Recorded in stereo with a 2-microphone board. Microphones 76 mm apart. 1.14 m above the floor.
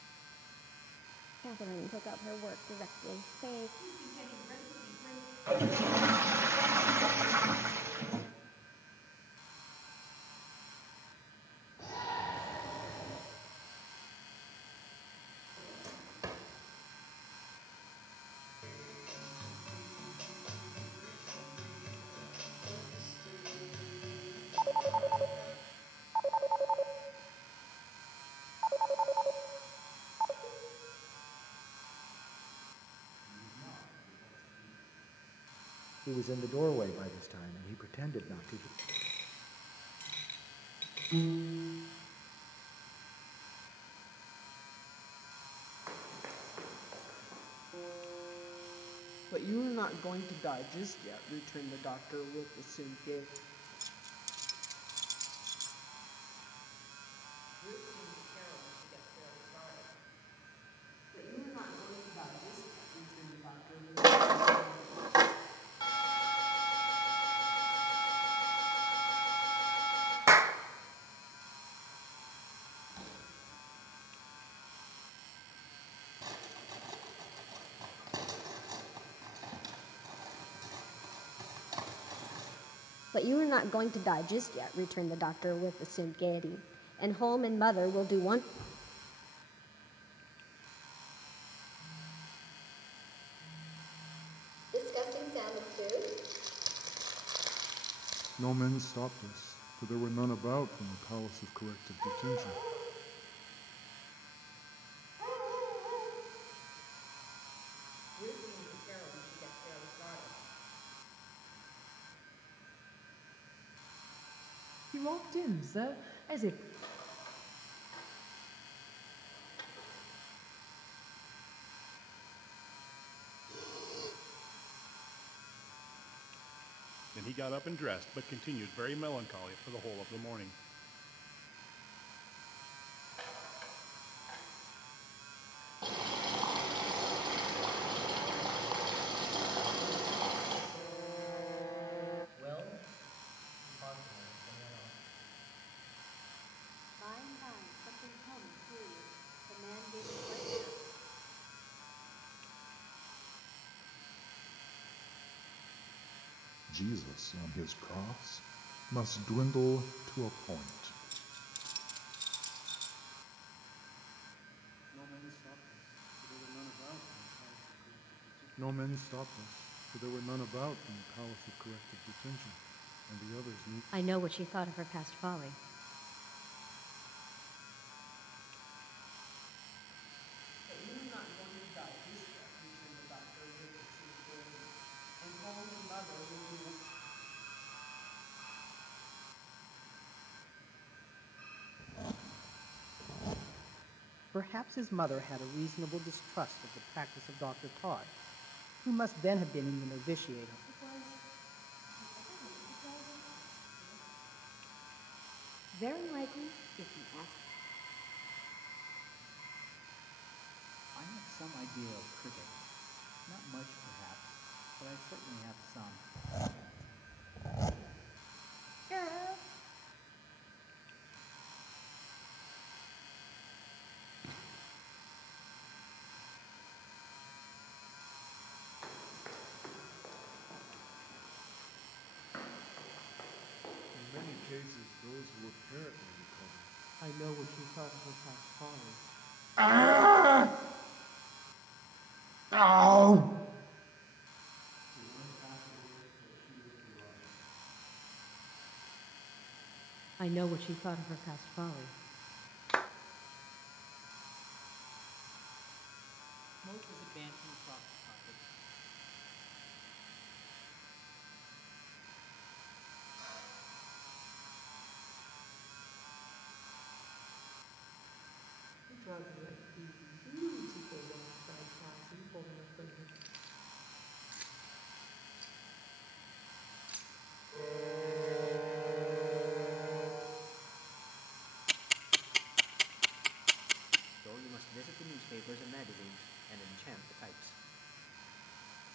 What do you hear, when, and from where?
1.4 s a woman speaking: 30° left (ahead or behind), 0.6 m
3.8 s a woman speaking: 5° right (ahead or behind), 8.5 m
5.5 s a toilet flushing: 35° right (ahead or behind), 0.9 m
11.8 s a shout: 45° left (ahead or behind), 3.5 m
15.6 s a drawer: 50° right (ahead or behind), 2 m
18.6 s a guitar: 15° right (ahead or behind), 2.5 m
24.6 s a phone ringing: 20° right (ahead or behind), 1.6 m
30.4 s a cowbell: 75° left (ahead or behind), 8 m
33.2 s a man speaking: 70° right (ahead or behind), 9 m
36.1 s a man speaking: 35° left (ahead or behind), 1.1 m
38.8 s a dropped coin: 25° left (ahead or behind), 1.5 m
41.1 s a piano: 50° right (ahead or behind), 6.5 m
45.9 s running footsteps: 35° right (ahead or behind), 3 m; by 47.5 s 40° right (ahead or behind), 4.5 m
47.7 s a guitar: 35° right (ahead or behind), 7.5 m
49.3 s a woman speaking: 55° left (ahead or behind), 1.2 m
53.4 s keys jangling: 50° right (ahead or behind), 0.7 m
57.6 s a woman speaking: 5° right (ahead or behind), 5.5 m
61.1 s a woman speaking: 40° left (ahead or behind), 9 m
64.0 s a rattle: 55° right (ahead or behind), 0.9 m
65.8 s an alarm: 75° left (ahead or behind), 6.5 m
70.3 s a clap: 40° right (ahead or behind), 1.0 m
72.9 s tearing paper: 55° right (ahead or behind), 8.5 m
76.2 s a drawer: 60° right (ahead or behind), 2.5 m
83.1 s a woman speaking: 60° left (ahead or behind), 0.7 m
88.5 s a whoosh: 85° left, 3 m
91.8 s a phone buzzing: 25° left (ahead or behind), 3.5 m
94.7 s crumpling: 75° right (ahead or behind), 3 m
98.4 s a man speaking: 45° left (ahead or behind), 0.7 m
102.0 s a dog barking: 65° right (ahead or behind), 4 m
108.2 s a woman speaking: 35° left (ahead or behind), 5.5 m
114.9 s a woman speaking: 50° right (ahead or behind), 1.0 m
116.8 s a rattle: 75° left (ahead or behind), 2.5 m
123.5 s breathing: 75° left (ahead or behind), 1.3 m
127.2 s a man speaking: 10° left (ahead or behind), 0.6 m
133.1 s a rattle: 10° left (ahead or behind), 4 m
135.8 s boiling: 80° right, 7 m
140.7 s a violin: 50° left (ahead or behind), 0.8 m
142.4 s a man speaking: 25° right (ahead or behind), 5 m
146.9 s a woman speaking: 15° right (ahead or behind), 3 m
150.0 s breathing: centre (ahead or behind), 7 m
156.7 s a man speaking: 55° left (ahead or behind), 0.6 m
160.7 s keys jangling: 80° right, 1.7 m
164.9 s a man speaking: 5° left (ahead or behind), 3 m
168.6 s a man speaking: 30° right (ahead or behind), 0.8 m
173.9 s a woman speaking: 15° right (ahead or behind), 0.8 m
180.7 s a woman speaking: 5° left (ahead or behind), 7 m
186.8 s typing on a keyboard: 20° left (ahead or behind), 4 m
191.8 s a zipper: 70° left (ahead or behind), 1.8 m
194.3 s a man speaking: 30° right (ahead or behind), 0.7 m
200.7 s a woman speaking: 60° left (ahead or behind), 8 m
205.7 s a woman speaking: 5° left (ahead or behind), 1.1 m
207.5 s typing on a keyboard: 55° left (ahead or behind), 4.5 m
210.9 s a man speaking: 40° right (ahead or behind), 1.8 m
216.2 s a zipper: 50° left (ahead or behind), 1.3 m
218.9 s a child speaking: 5° left (ahead or behind), 0.8 m
224.2 s writing: 80° right, 5.5 m
228.8 s running footsteps: 5° right (ahead or behind), 3 m; by 234.5 s 45° left (ahead or behind), 5 m
233.9 s a man speaking: 25° right (ahead or behind), 1.5 m
237.0 s a woman speaking: 45° right (ahead or behind), 1.3 m
239.6 s a shout: 70° right (ahead or behind), 1.1 m
244.9 s a man speaking: 45° right (ahead or behind), 8.5 m
250.2 s a woman speaking: 20° left (ahead or behind), 0.9 m
252.7 s a clap: 10° left (ahead or behind), 0.6 m
256.6 s a man speaking: centre (ahead or behind), 1.8 m
263.2 s a cupboard door: 65° right (ahead or behind), 9.5 m
268.9 s a woman speaking: 55° right (ahead or behind), 3.5 m
273.1 s keys jangling: 20° right (ahead or behind), 2 m
277.5 s a violin: 20° right (ahead or behind), 5 m
281.7 s ticking: centre (ahead or behind), 0.7 m
284.2 s a man speaking: 25° right (ahead or behind), 1.6 m